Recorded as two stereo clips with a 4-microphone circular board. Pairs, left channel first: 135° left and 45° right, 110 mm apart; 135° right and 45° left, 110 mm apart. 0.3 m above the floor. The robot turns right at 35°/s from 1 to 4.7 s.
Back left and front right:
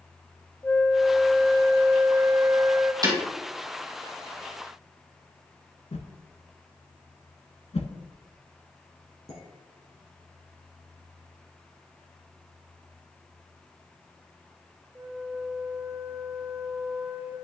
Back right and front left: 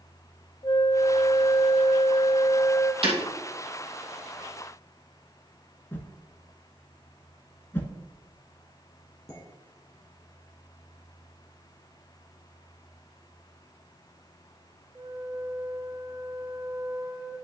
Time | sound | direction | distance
0.6 | a flute | 155° right | 0.6 m
3.0 | breaking glass | 10° left | 2.5 m
5.9 | a whoosh | 155° left | 1.0 m
9.3 | dishes clattering | 160° left | 2 m
14.9 | a flute | 15° left | 0.6 m